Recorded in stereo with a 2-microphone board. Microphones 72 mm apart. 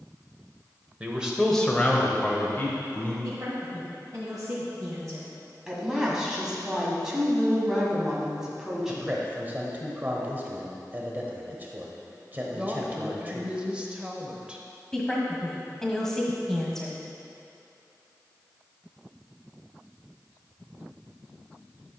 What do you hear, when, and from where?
1.0 s a man speaking: 20° right (ahead or behind), 0.9 m; by 3.1 s 30° left (ahead or behind), 2.5 m
3.2 s a woman speaking: 55° right (ahead or behind), 1.8 m
5.7 s a woman speaking: 10° right (ahead or behind), 2 m
8.9 s a man speaking: 25° right (ahead or behind), 1.0 m
12.5 s a woman speaking: 15° right (ahead or behind), 0.9 m
14.9 s a woman speaking: 10° left (ahead or behind), 1.6 m